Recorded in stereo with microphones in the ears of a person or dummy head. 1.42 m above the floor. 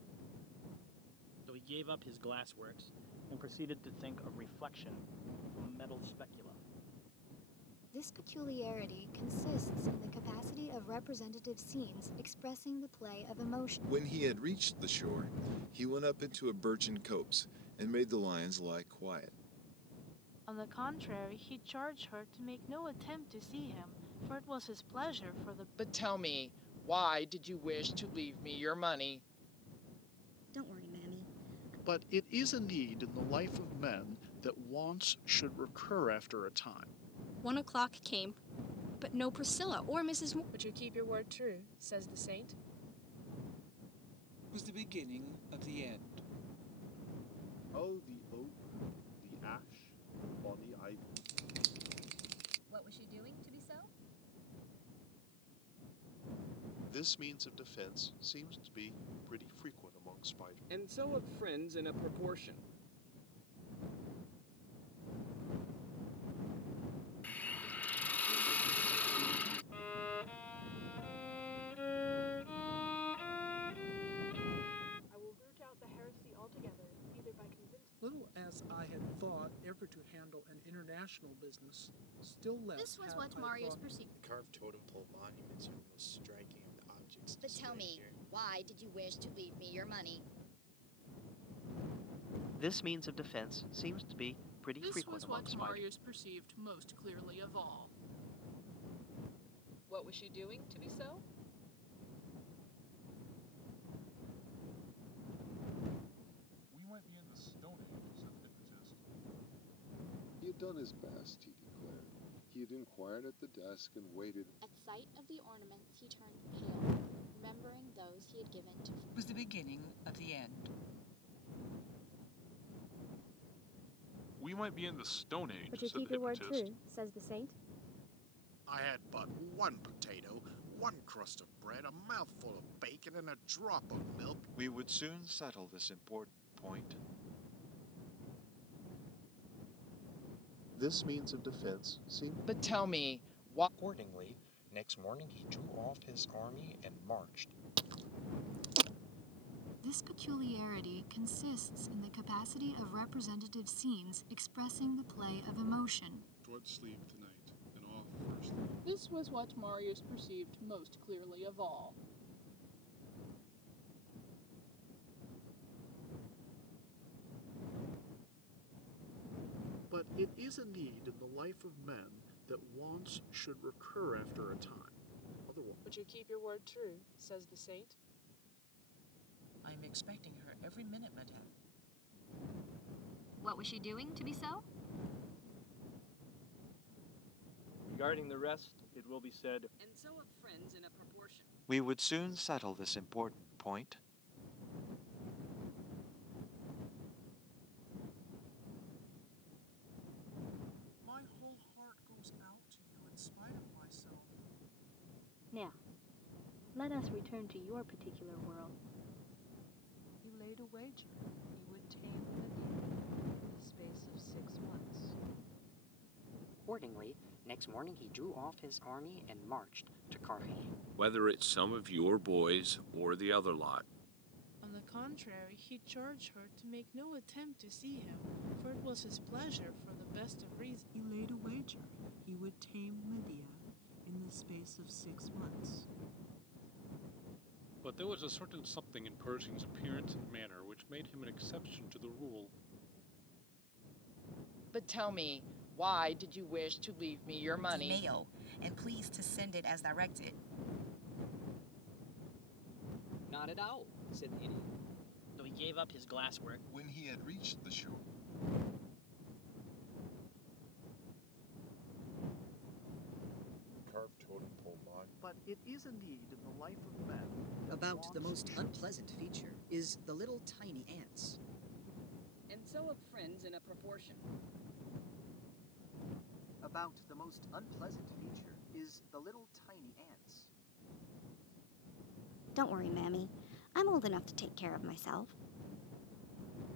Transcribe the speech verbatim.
So he gave up his glassworks and proceeded to think of reflection from metal specula. This peculiarity consists in the capacity of representative scenes expressing the play of emotion. When he had reached the shore, he went up into a birchen copse and made the lions lie quiet. On the contrary, he charged her to make no attempt to see him, for it was his pleasure for the... But tell me, why did you wish to leave me your money? Don't worry, Mammy. But it is a need in the life of men that wants should recur after a time. One o'clock came, but no Priscilla or Missus Mo- But you keep your word true, says the saint. It was the beginning of the end. Oh, the oak, the ash, the bonny ivy. What was she doing to be so? This means of defense seems to be pretty frequent among spiders. And so of friends in a proportion. Little as I had thought ever to handle an international business, still less This was what Marius perceived. The carved totem pole monuments are the most striking of the objects. But tell me, here. Why did you wish to leave me your money? This means of defense seems to be pretty this frequent among spiders. This was what Marius perceived most clearly of all. What was she doing to be so? Went near the Stone Age, said the hypnotist. He had done his best, he declared. He had inquired at the desk and waited. At sight of the ornaments, he turned pale, remembering those he had given to... It was the beginning of the end. We might be in the Stone Age, but you said keep the your word true, says the saint. I had but one potato, one crust of bread, a mouthful of bacon, and a drop of milk. We would soon settle this important point. This means of defense seems... But tell me, what... Accordingly, next morning he drew off his army and marched. This peculiarity consists in the capacity of representative scenes expressing the play of emotion. Towards sleep tonight, and off first. This was what Marius perceived most clearly of all. But it is a need in the life of men that wants should recur after a time. Otherwise, but you keep your word true, says the saint. I am expecting her every minute, madame. What was she doing to be so? Regarding the rest, it will be said, and so of friends in a proportion. We would soon settle this important point. My whole heart goes out to you in spite of myself. Now, let us return to your particular world. You laid a wager you would tame the demon in the space of six months. Accordingly, next morning he drew off his army and marched to Carhain. Whether it's some of your boys or the other lot. On the contrary, he charged her to make no attempt to see him, for it was his pleasure for the best of reasons. He laid a wager he would tame Medea in the space of six months. But there was a certain something in Pershing's appearance and manner which made him an exception to the rule. But tell me, why did you wish to leave me your money? Mail, and please to send it as directed. Not at all, said the idiot. So he gave up his glasswork. When he had reached the shore. Carved totem pole mod. But it is a need in the life of men. About the most unpleasant feature is the little tiny ants. And so of friends in a proportion. About the most unpleasant feature is the little tiny ants. Don't worry, Mammy. I'm old enough to take care of myself.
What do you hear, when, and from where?
1.5 s a man speaking: 85° right; by 6.6 s 25° left (ahead or behind)
7.9 s a woman speaking: 25° left (ahead or behind)
13.9 s a man speaking: 60° right (ahead or behind)
20.5 s a woman speaking: centre (ahead or behind)
25.8 s a woman speaking: centre (ahead or behind)
30.5 s a woman speaking: 50° right (ahead or behind)
31.9 s a man speaking: 50° left (ahead or behind)
37.4 s a woman speaking: centre (ahead or behind)
40.5 s a woman speaking: 60° right (ahead or behind)
44.5 s a woman speaking: 45° right (ahead or behind)
47.7 s a man speaking: 55° left (ahead or behind)
51.2 s a finger snap: 65° right (ahead or behind)
52.7 s a woman speaking: 55° right (ahead or behind)
56.9 s a man speaking: 35° left (ahead or behind)
60.7 s a man speaking: 50° right (ahead or behind)
67.2 s a hiss: 15° left (ahead or behind)
69.7 s a violin: 15° left (ahead or behind)
75.1 s a woman speaking: 15° left (ahead or behind)
78.0 s a woman speaking: 60° right (ahead or behind)
82.8 s a woman speaking: 70° right (ahead or behind)
84.2 s a man speaking: 50° right (ahead or behind)
87.4 s a woman speaking: 55° right (ahead or behind)
92.6 s a man speaking: 10° left (ahead or behind)
94.8 s a woman speaking: 80° right
99.9 s a woman speaking: 15° left (ahead or behind)
106.7 s a man speaking: 30° right (ahead or behind)
110.4 s a man speaking: 35° left (ahead or behind)
114.6 s a woman speaking: 30° right (ahead or behind)
119.2 s a woman speaking: 70° left (ahead or behind)
124.4 s a man speaking: 10° right (ahead or behind)
125.7 s a woman speaking: 15° right (ahead or behind)
128.7 s a man speaking: 70° right (ahead or behind)
134.6 s a man speaking: 10° right (ahead or behind)
140.8 s a man speaking: 30° right (ahead or behind)
142.5 s a woman speaking: 10° left (ahead or behind)
143.8 s a man speaking: 40° left (ahead or behind)
147.8 s chewing: 35° right (ahead or behind)
149.8 s a woman speaking: 85° right
156.4 s a man speaking: 45° right (ahead or behind)
158.8 s a woman speaking: 35° right (ahead or behind)
169.9 s a man speaking: 85° right
175.8 s a woman speaking: 35° left (ahead or behind)
179.6 s a woman speaking: 70° right (ahead or behind)
183.4 s a woman speaking: 5° right (ahead or behind)
187.9 s a man speaking: 40° left (ahead or behind)
189.8 s a man speaking: 75° right (ahead or behind)
191.7 s a man speaking: centre (ahead or behind)
201.0 s a woman speaking: 80° right
205.5 s a woman speaking: 15° right (ahead or behind)
210.2 s a woman speaking: 30° left (ahead or behind)
216.7 s a man speaking: 20° left (ahead or behind)
221.0 s a man speaking: 70° right (ahead or behind)
224.6 s a woman speaking: 55° right (ahead or behind)
230.9 s a woman speaking: 85° right
237.8 s a man speaking: 10° right (ahead or behind)
244.7 s a woman speaking: 10° right (ahead or behind)
247.7 s a woman speaking: 60° right (ahead or behind)
253.3 s a man speaking: 40° left (ahead or behind)
255.4 s a man speaking: 75° left (ahead or behind)
256.7 s a man speaking: 55° left (ahead or behind)
263.8 s a man speaking: 45° right (ahead or behind)
265.2 s a man speaking: 25° left (ahead or behind)
267.7 s a man speaking: 60° right (ahead or behind)
272.5 s a man speaking: 50° right (ahead or behind)
276.6 s a man speaking: 25° left (ahead or behind)
282.6 s a woman speaking: 80° left